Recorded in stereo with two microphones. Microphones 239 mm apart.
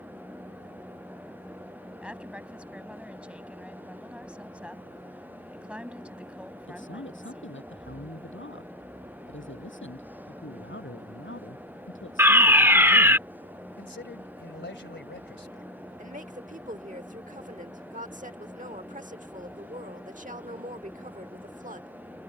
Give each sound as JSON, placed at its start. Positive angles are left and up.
{"t": 2.0, "sound": "a woman speaking", "side_deg": -5}
{"t": 6.7, "sound": "a man speaking", "side_deg": 55}
{"t": 12.2, "sound": "a fire alarm", "side_deg": -10}
{"t": 13.8, "sound": "a man speaking", "side_deg": 50}
{"t": 16.0, "sound": "a woman speaking", "side_deg": -35}